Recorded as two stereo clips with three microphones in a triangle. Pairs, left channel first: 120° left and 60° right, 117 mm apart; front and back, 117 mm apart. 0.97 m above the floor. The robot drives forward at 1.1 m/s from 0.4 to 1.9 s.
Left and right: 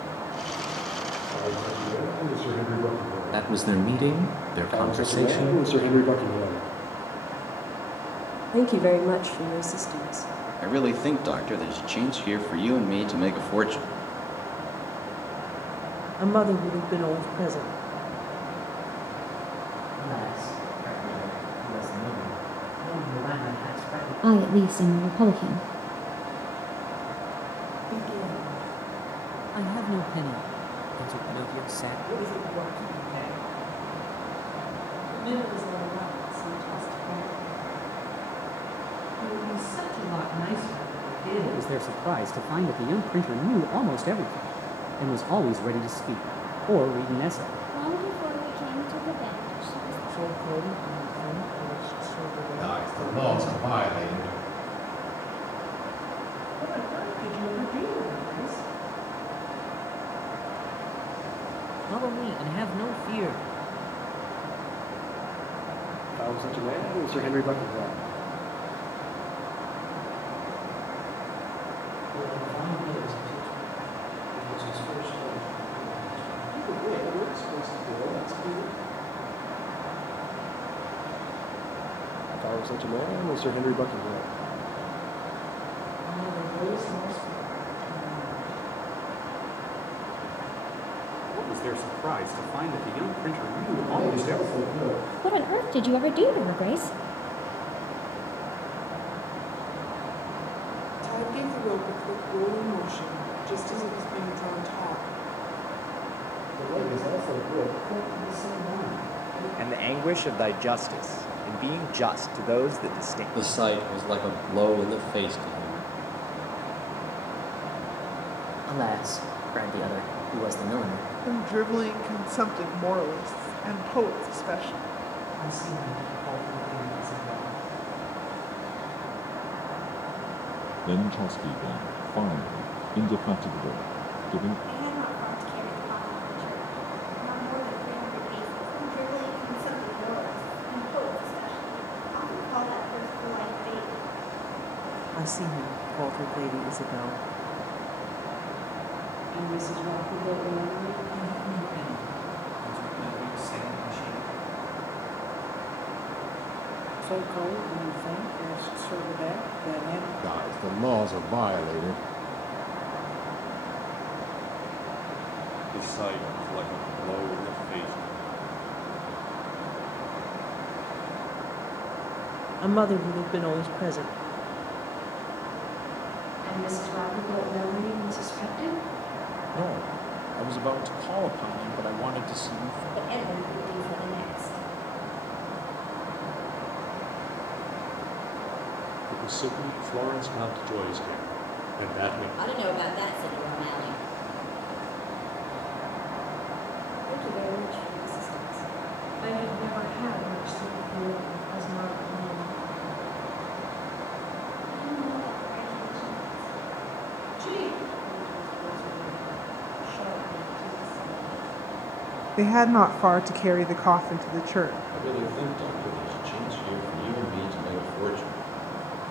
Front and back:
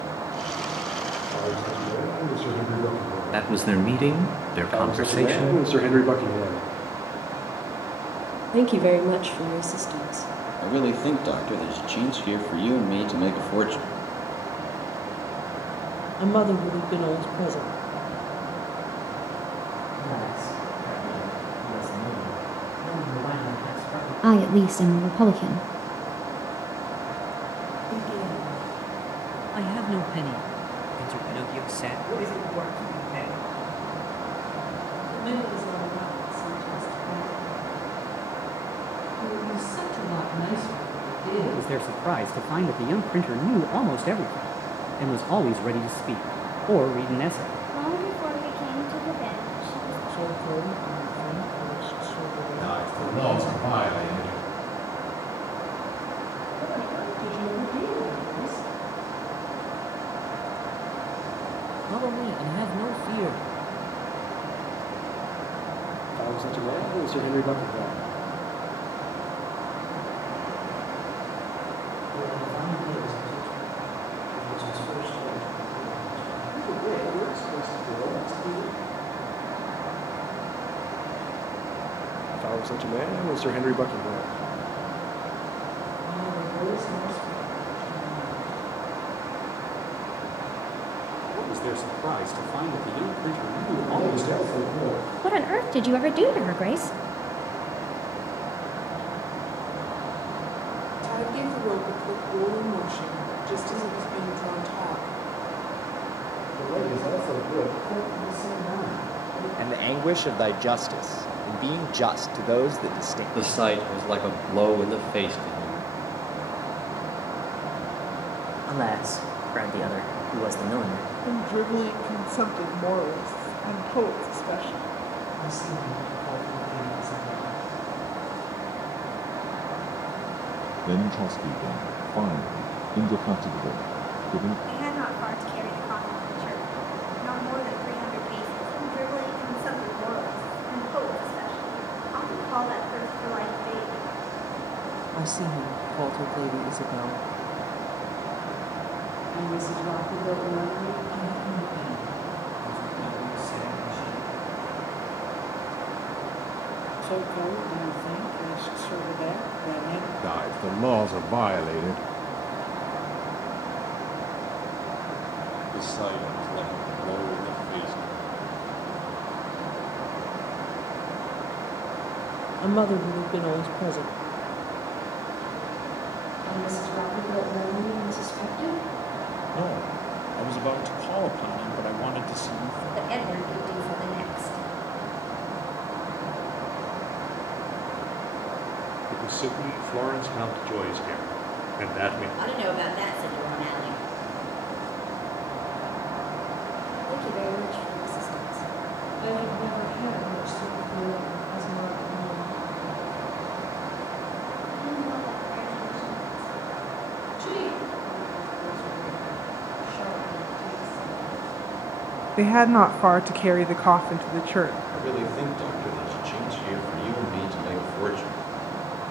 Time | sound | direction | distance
1.2 | a man speaking | 5° left | 9.5 m
3.3 | a man speaking | 105° right | 1.4 m
4.6 | a man speaking | 100° left | 2.5 m
8.5 | a woman speaking | 175° right | 1.5 m
10.6 | a man speaking | 25° left | 1.7 m
16.2 | a woman speaking | 5° left | 1.2 m
20.0 | a man speaking | 40° left | 5.5 m
24.2 | a woman speaking | 90° right | 0.7 m
27.9 | a woman speaking | 35° right | 5.5 m
29.5 | a man speaking | 80° left | 0.7 m
32.1 | a man speaking | 100° right | 4 m
35.1 | a woman speaking | 10° right | 8.5 m
39.2 | a woman speaking | 50° left | 7 m
41.4 | a man speaking | 65° right | 0.8 m
47.7 | a woman speaking | 100° right | 3 m
50.1 | a man speaking | straight ahead | 1.2 m
52.6 | a man speaking | 35° left | 4.5 m
56.6 | a woman speaking | 135° right | 6 m
61.9 | a man speaking | 165° right | 0.8 m
66.1 | a man speaking | 45° left | 2.5 m
72.1 | a man speaking | 155° left | 9 m
76.5 | a man speaking | 40° right | 2.5 m
82.3 | a man speaking | 90° left | 1.4 m
86.0 | a woman speaking | 175° left | 3 m
91.3 | a man speaking | 135° right | 2.5 m
93.8 | a man speaking | 25° left | 6.5 m
95.2 | a woman speaking | 95° left | 0.9 m
101.0 | a woman speaking | 145° left | 2.5 m
106.6 | a man speaking | 65° right | 3.5 m
109.6 | a man speaking | 125° right | 0.6 m
113.3 | a man speaking | 100° right | 1.6 m
118.7 | a man speaking | 110° right | 1.9 m
121.3 | a woman speaking | 30° left | 1.5 m
125.4 | a woman speaking | 15° left | 6.5 m
130.8 | a man speaking | 135° left | 0.5 m
134.7 | a woman speaking | 85° right | 3 m
138.7 | a woman speaking | 110° left | 4 m
145.2 | a woman speaking | 130° right | 0.9 m
149.3 | a woman speaking | 70° right | 2.5 m
151.1 | a man speaking | 30° left | 8.5 m
157.0 | a man speaking | 10° left | 1.8 m
160.2 | a man speaking | 105° right | 0.6 m
165.7 | a man speaking | 50° left | 1.7 m
172.6 | a woman speaking | 35° left | 0.9 m
176.4 | a woman speaking | 30° left | 9.5 m
179.6 | a man speaking | 15° right | 1.3 m
182.9 | a woman speaking | 90° left | 4.5 m
189.1 | a man speaking | 105° right | 2.0 m
192.4 | a woman speaking | 160° left | 3.5 m
197.1 | a woman speaking | 90° left | 4.5 m
199.2 | a woman speaking | 20° left | 9.5 m
204.7 | a woman speaking | 115° left | 5.5 m
207.4 | a woman speaking | 40° right | 5 m
212.4 | a woman speaking | 110° right | 0.5 m
214.9 | a man speaking | 90° right | 3 m